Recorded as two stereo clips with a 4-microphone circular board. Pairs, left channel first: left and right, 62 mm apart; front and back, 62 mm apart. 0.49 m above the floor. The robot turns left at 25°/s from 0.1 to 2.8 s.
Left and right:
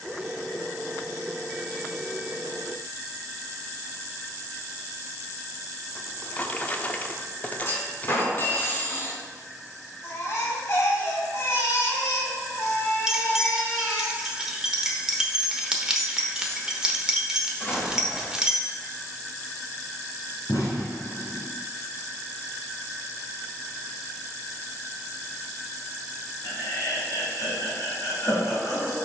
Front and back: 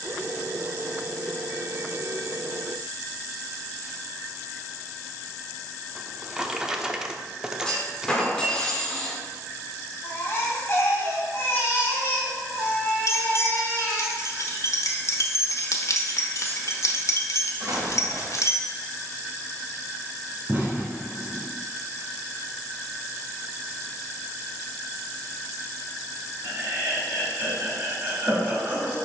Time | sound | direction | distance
6.0 | a drawer | 110° left | 0.6 m
7.7 | a clunk | 70° left | 1.5 m
10.0 | a baby crying | 50° left | 1.9 m
13.1 | keys jangling | 10° right | 1.0 m
17.6 | an explosion | 145° left | 2.5 m
20.5 | an explosion | 115° left | 1.7 m
26.4 | laughter | 120° left | 3 m